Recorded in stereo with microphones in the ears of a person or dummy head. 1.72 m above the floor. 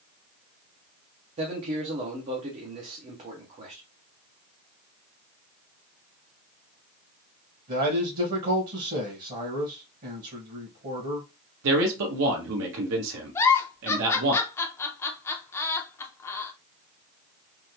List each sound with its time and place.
1.4 s a man speaking: 30° right (ahead or behind), 0.7 m
7.7 s a man speaking: 40° right (ahead or behind), 1.5 m
11.6 s a man speaking: 70° right (ahead or behind), 1.1 m
13.3 s a giggle: 20° left (ahead or behind), 0.5 m